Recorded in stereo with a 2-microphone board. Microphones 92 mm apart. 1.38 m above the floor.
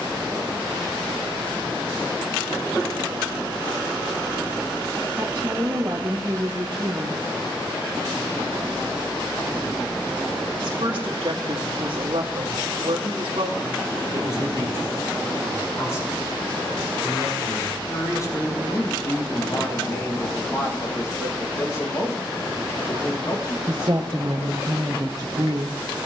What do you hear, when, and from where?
5.2 s a woman speaking: 20° right (ahead or behind), 2.5 m
10.5 s a woman speaking: 80° right, 2 m
14.1 s a man speaking: 35° left (ahead or behind), 5.5 m
18.7 s a man speaking: 30° left (ahead or behind), 2 m
23.7 s a woman speaking: 40° right (ahead or behind), 1.1 m